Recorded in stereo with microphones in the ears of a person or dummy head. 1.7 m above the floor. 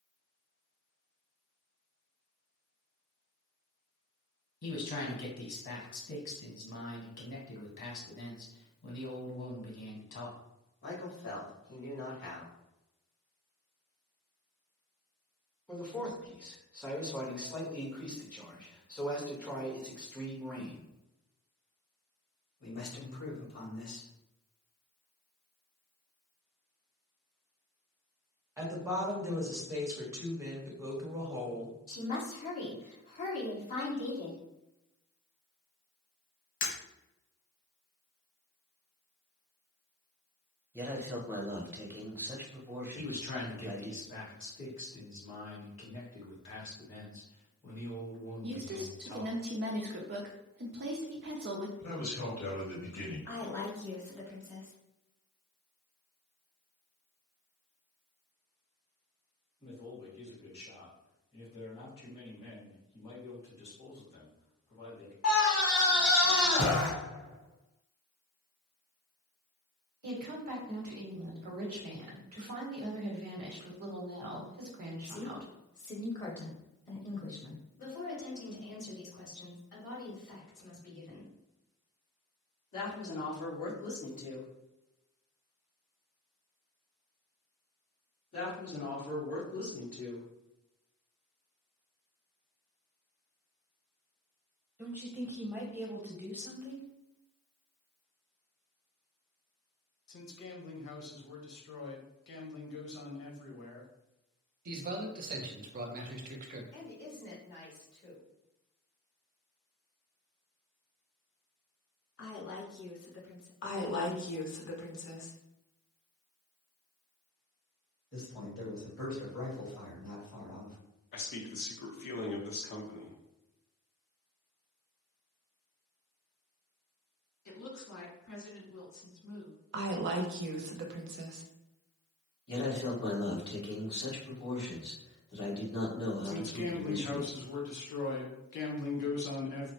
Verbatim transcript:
He was trying to get these facts fixed in his mind and connected with past events when the old woman began to talk. Michael felt he knew not how. For the fourth piece, Sinusoiding slightly increased the charge so as to try its extreme rain. We must improve upon this. At the bottom, there was a space where two men could go through a hole. She must hurry. Hurry and find David. Yet I felt my love taking such proportion. He was trying to get these facts fixed in his mind and connected with past events when the old woman... Eustace took an empty manuscript book and placed a pencil with... That was helped out at the beginning. I like you, said the princess. Volvic is a good shot, and if there are not too many men, you might be able to dispose of them, provided they... Ah! He had come back now to England, a rich man, to find the other had vanished with little Nell, his grandchild. Sidney Carton, an Englishman. Before attempting to answer these questions, a body of facts must be given. That was an offer worth listening to. That was an offer worth listening to. Don't you think he might be able to do something? Since gambling houses were destroyed, gambling goes on everywhere. These violent dissensions brought matters to extreme. And isn't it nice, too? I like you, said the princess. I like you, said the princess. At this point, there was a burst of rifle fire not far off. I speak the secret feeling of this company. It looks like President Wilson's move. I like you, said the princess. Yet I felt my love taking such proportions that I did not know how Since to... Since gambling houses were destroyed, gambling goes on every...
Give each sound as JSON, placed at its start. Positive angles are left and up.
{"t": 4.6, "sound": "a man speaking", "side_deg": 55, "distance_m": 0.9}
{"t": 10.8, "sound": "a man speaking", "side_deg": 55, "distance_m": 1.7}
{"t": 15.7, "sound": "a man speaking", "side_deg": 5, "distance_m": 1.0}
{"t": 22.6, "sound": "a man speaking", "side_deg": 65, "distance_m": 1.6}
{"t": 28.6, "sound": "a woman speaking", "side_deg": -10, "distance_m": 1.0}
{"t": 31.9, "sound": "a woman speaking", "side_deg": 45, "distance_m": 1.5}
{"t": 36.6, "sound": "breaking glass", "side_deg": 50, "distance_m": 1.1}
{"t": 40.7, "sound": "a man speaking", "side_deg": -15, "distance_m": 0.8}
{"t": 42.9, "sound": "a man speaking", "side_deg": 35, "distance_m": 1.7}
{"t": 48.4, "sound": "a woman speaking", "side_deg": -45, "distance_m": 0.5}
{"t": 51.8, "sound": "a man speaking", "side_deg": 60, "distance_m": 1.6}
{"t": 53.3, "sound": "a woman speaking", "side_deg": 20, "distance_m": 1.6}
{"t": 59.6, "sound": "a man speaking", "side_deg": 25, "distance_m": 2.0}
{"t": 65.2, "sound": "a scream", "side_deg": 55, "distance_m": 1.4}
{"t": 70.0, "sound": "a woman speaking", "side_deg": -50, "distance_m": 1.0}
{"t": 75.0, "sound": "a woman speaking", "side_deg": 20, "distance_m": 0.7}
{"t": 77.8, "sound": "a woman speaking", "side_deg": 60, "distance_m": 1.9}
{"t": 82.7, "sound": "a woman speaking", "side_deg": 40, "distance_m": 1.5}
{"t": 88.3, "sound": "a woman speaking", "side_deg": 40, "distance_m": 1.6}
{"t": 94.8, "sound": "a woman speaking", "side_deg": -10, "distance_m": 0.9}
{"t": 100.1, "sound": "a man speaking", "side_deg": 75, "distance_m": 1.0}
{"t": 104.7, "sound": "a man speaking", "side_deg": -50, "distance_m": 0.7}
{"t": 106.7, "sound": "a woman speaking", "side_deg": 25, "distance_m": 1.5}
{"t": 112.2, "sound": "a woman speaking", "side_deg": 70, "distance_m": 1.9}
{"t": 113.6, "sound": "a woman speaking", "side_deg": 65, "distance_m": 1.1}
{"t": 118.1, "sound": "a man speaking", "side_deg": 25, "distance_m": 1.5}
{"t": 121.1, "sound": "a man speaking", "side_deg": 45, "distance_m": 0.8}
{"t": 127.5, "sound": "a woman speaking", "side_deg": 70, "distance_m": 1.9}
{"t": 129.7, "sound": "a woman speaking", "side_deg": -55, "distance_m": 0.7}
{"t": 132.5, "sound": "a man speaking", "side_deg": 25, "distance_m": 1.3}
{"t": 136.2, "sound": "a man speaking", "side_deg": 55, "distance_m": 1.0}